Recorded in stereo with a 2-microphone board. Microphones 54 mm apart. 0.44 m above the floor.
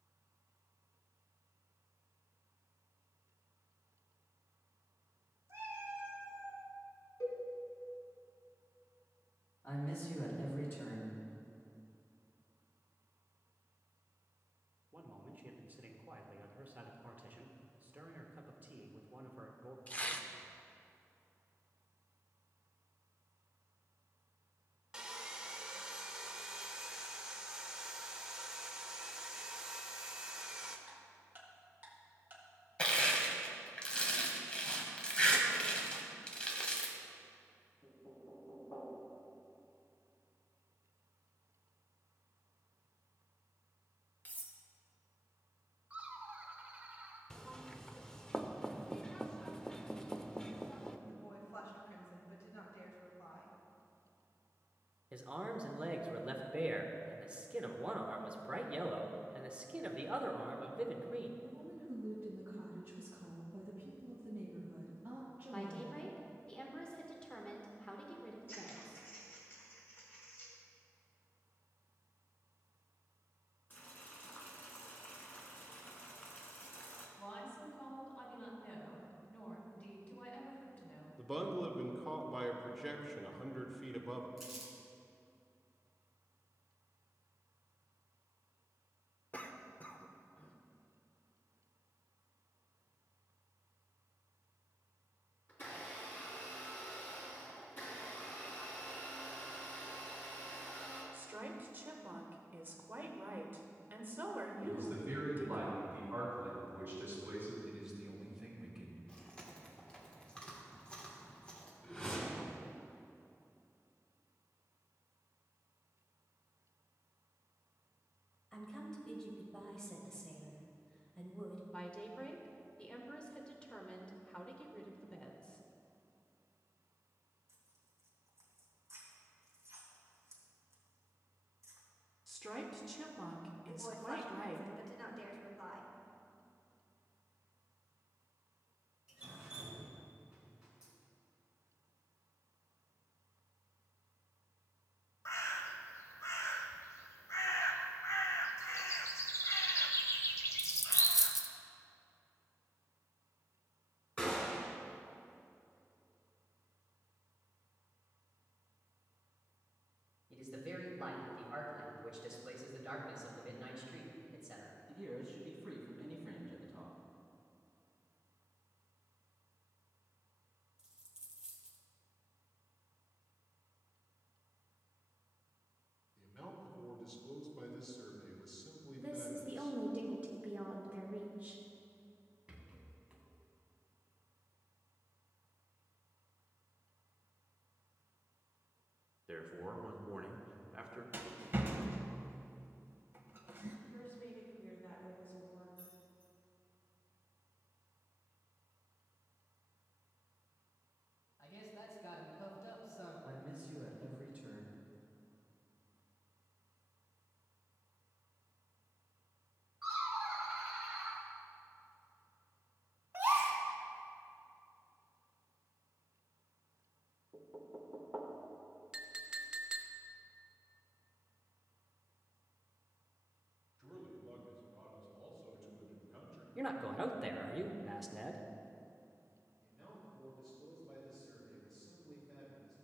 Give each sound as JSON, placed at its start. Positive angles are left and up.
{"t": 5.5, "sound": "a cat meowing", "side_deg": -50, "distance_m": 2.0}
{"t": 7.2, "sound": "a cowbell", "side_deg": 80, "distance_m": 1.7}
{"t": 9.6, "sound": "a man speaking", "side_deg": 45, "distance_m": 3.0}
{"t": 14.9, "sound": "a man speaking", "side_deg": -35, "distance_m": 0.9}
{"t": 19.9, "sound": "tearing paper", "side_deg": 30, "distance_m": 0.5}
{"t": 24.9, "sound": "sawing", "side_deg": -15, "distance_m": 0.7}
{"t": 30.9, "sound": "ticking", "side_deg": -30, "distance_m": 1.8}
{"t": 32.8, "sound": "crushing", "side_deg": 20, "distance_m": 1.2}
{"t": 37.8, "sound": "knocking", "side_deg": 75, "distance_m": 3.0}
{"t": 44.2, "sound": "cutlery clinking", "side_deg": 30, "distance_m": 0.9}
{"t": 45.9, "sound": "laughter", "side_deg": -25, "distance_m": 1.1}
{"t": 47.3, "sound": "knocking", "side_deg": 15, "distance_m": 0.5}
{"t": 51.1, "sound": "a woman speaking", "side_deg": 65, "distance_m": 2.0}
{"t": 55.1, "sound": "a man speaking", "side_deg": -20, "distance_m": 0.8}
{"t": 61.4, "sound": "a woman speaking", "side_deg": -35, "distance_m": 1.9}
{"t": 65.5, "sound": "a woman speaking", "side_deg": 20, "distance_m": 0.9}
{"t": 68.5, "sound": "scissors", "side_deg": 40, "distance_m": 2.0}
{"t": 73.7, "sound": "boiling", "side_deg": 35, "distance_m": 1.4}
{"t": 77.2, "sound": "a woman speaking", "side_deg": 35, "distance_m": 3.0}
{"t": 81.2, "sound": "a man speaking", "side_deg": 0, "distance_m": 0.8}
{"t": 84.4, "sound": "crumpling", "side_deg": -5, "distance_m": 2.5}
{"t": 89.3, "sound": "a cough", "side_deg": 30, "distance_m": 0.8}
{"t": 95.5, "sound": "a blender", "side_deg": 40, "distance_m": 2.5}
{"t": 101.1, "sound": "a woman speaking", "side_deg": -35, "distance_m": 1.1}
{"t": 104.6, "sound": "a man speaking", "side_deg": -40, "distance_m": 3.0}
{"t": 107.6, "sound": "a man speaking", "side_deg": -10, "distance_m": 2.0}
{"t": 109.1, "sound": "chewing", "side_deg": 20, "distance_m": 1.3}
{"t": 111.8, "sound": "a whoosh", "side_deg": 25, "distance_m": 1.8}
{"t": 118.5, "sound": "a woman speaking", "side_deg": 10, "distance_m": 2.0}
{"t": 121.7, "sound": "a woman speaking", "side_deg": 20, "distance_m": 1.0}
{"t": 127.5, "sound": "tearing paper", "side_deg": -60, "distance_m": 3.0}
{"t": 132.3, "sound": "a woman speaking", "side_deg": 0, "distance_m": 0.8}
{"t": 133.7, "sound": "a woman speaking", "side_deg": 5, "distance_m": 1.6}
{"t": 139.1, "sound": "dripping", "side_deg": -15, "distance_m": 3.0}
{"t": 145.2, "sound": "a bird", "side_deg": 60, "distance_m": 0.7}
{"t": 150.6, "sound": "a dropped coin", "side_deg": -5, "distance_m": 0.6}
{"t": 154.2, "sound": "a gunshot", "side_deg": 20, "distance_m": 1.6}
{"t": 160.3, "sound": "a man speaking", "side_deg": -10, "distance_m": 2.5}
{"t": 164.9, "sound": "a man speaking", "side_deg": -5, "distance_m": 3.0}
{"t": 170.8, "sound": "a dropped coin", "side_deg": -15, "distance_m": 1.6}
{"t": 176.2, "sound": "a man speaking", "side_deg": 5, "distance_m": 1.6}
{"t": 179.0, "sound": "a woman speaking", "side_deg": -25, "distance_m": 0.9}
{"t": 182.5, "sound": "a rattle", "side_deg": -20, "distance_m": 1.5}
{"t": 189.3, "sound": "a man speaking", "side_deg": -20, "distance_m": 0.8}
{"t": 191.1, "sound": "a rattle", "side_deg": -40, "distance_m": 0.9}
{"t": 193.8, "sound": "a woman speaking", "side_deg": 35, "distance_m": 3.0}
{"t": 195.8, "sound": "keys jangling", "side_deg": 30, "distance_m": 3.5}
{"t": 201.4, "sound": "a man speaking", "side_deg": 70, "distance_m": 2.0}
{"t": 203.2, "sound": "a man speaking", "side_deg": -25, "distance_m": 1.3}
{"t": 209.8, "sound": "laughter", "side_deg": -10, "distance_m": 1.9}
{"t": 213.1, "sound": "a gasp", "side_deg": -45, "distance_m": 1.4}
{"t": 217.3, "sound": "knocking", "side_deg": -35, "distance_m": 1.0}
{"t": 218.9, "sound": "a clink", "side_deg": -15, "distance_m": 0.7}
{"t": 223.8, "sound": "a man speaking", "side_deg": 0, "distance_m": 3.0}
{"t": 226.6, "sound": "a man speaking", "side_deg": 0, "distance_m": 0.8}
{"t": 229.6, "sound": "a man speaking", "side_deg": 10, "distance_m": 2.5}